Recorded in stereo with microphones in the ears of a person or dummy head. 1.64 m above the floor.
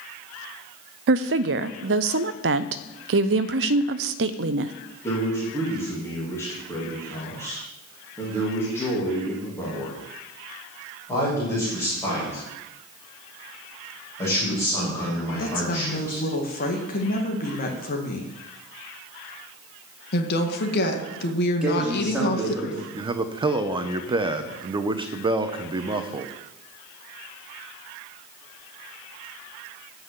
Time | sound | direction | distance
1.1 | a woman speaking | 65° right (ahead or behind) | 0.6 m
5.0 | a man speaking | 15° left (ahead or behind) | 3 m
11.1 | a man speaking | 15° left (ahead or behind) | 6.5 m
15.4 | a woman speaking | 45° left (ahead or behind) | 2 m
20.1 | a woman speaking | 65° left (ahead or behind) | 1.9 m
21.6 | a man speaking | 5° right (ahead or behind) | 3.5 m
22.9 | a man speaking | 25° right (ahead or behind) | 0.9 m